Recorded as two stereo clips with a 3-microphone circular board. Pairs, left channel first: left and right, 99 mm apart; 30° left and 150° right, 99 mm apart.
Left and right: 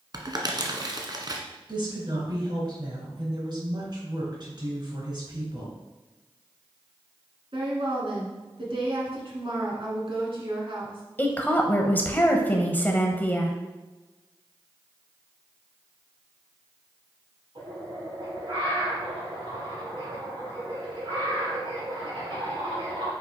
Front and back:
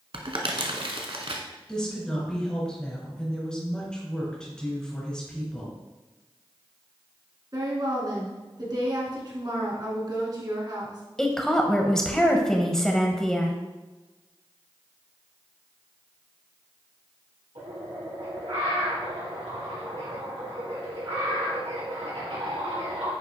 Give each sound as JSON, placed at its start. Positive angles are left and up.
{"t": 0.1, "sound": "crumpling", "azimuth_deg": -135, "distance_m": 1.2}
{"t": 1.7, "sound": "a woman speaking", "azimuth_deg": -55, "distance_m": 3.5}
{"t": 7.5, "sound": "a woman speaking", "azimuth_deg": -110, "distance_m": 3.0}
{"t": 11.2, "sound": "a woman speaking", "azimuth_deg": 100, "distance_m": 1.0}
{"t": 17.6, "sound": "a bird", "azimuth_deg": -125, "distance_m": 3.0}